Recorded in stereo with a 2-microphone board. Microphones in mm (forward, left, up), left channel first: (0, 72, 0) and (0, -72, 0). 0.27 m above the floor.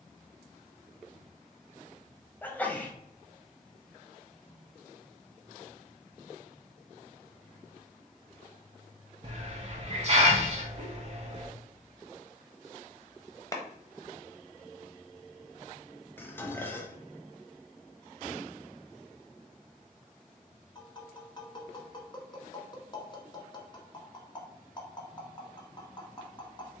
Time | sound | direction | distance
2.4 | a sneeze | 10° left (ahead or behind) | 1.1 m
9.2 | a hiss | 50° right (ahead or behind) | 0.9 m
13.5 | a clap | 25° left (ahead or behind) | 0.8 m
16.2 | dishes clattering | 15° left (ahead or behind) | 0.7 m
20.8 | tapping | 30° left (ahead or behind) | 1.0 m